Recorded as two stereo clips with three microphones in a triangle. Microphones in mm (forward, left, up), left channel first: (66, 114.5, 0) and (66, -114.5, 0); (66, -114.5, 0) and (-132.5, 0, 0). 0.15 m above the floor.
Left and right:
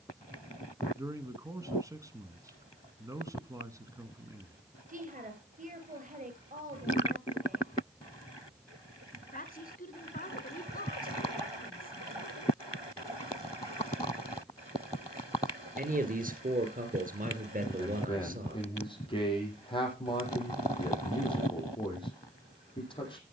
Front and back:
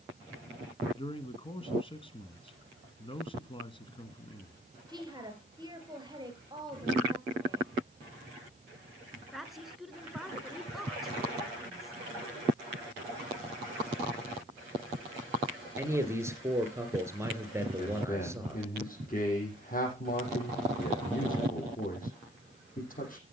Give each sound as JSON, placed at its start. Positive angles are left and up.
{"t": 1.0, "sound": "a man speaking", "azimuth_deg": -40, "distance_m": 1.2}
{"t": 4.9, "sound": "a woman speaking", "azimuth_deg": -140, "distance_m": 3.0}
{"t": 9.3, "sound": "a woman speaking", "azimuth_deg": 60, "distance_m": 1.4}
{"t": 15.8, "sound": "a man speaking", "azimuth_deg": -135, "distance_m": 2.5}
{"t": 17.8, "sound": "a man speaking", "azimuth_deg": 20, "distance_m": 6.0}